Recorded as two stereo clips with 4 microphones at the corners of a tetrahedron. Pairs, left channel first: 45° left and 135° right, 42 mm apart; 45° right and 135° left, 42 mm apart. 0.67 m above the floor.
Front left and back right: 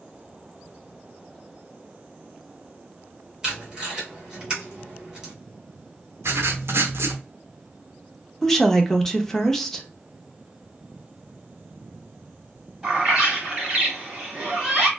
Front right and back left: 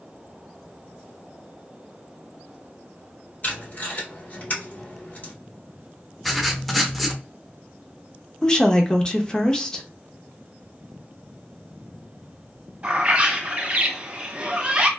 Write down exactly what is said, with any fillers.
Who shall I go to first?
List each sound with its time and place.
3.4 s tape being pulled: 65° right, 1.8 m
6.2 s writing: 135° right, 0.6 m
8.4 s a woman speaking: 20° right, 0.6 m
12.8 s a bird: 165° left, 1.3 m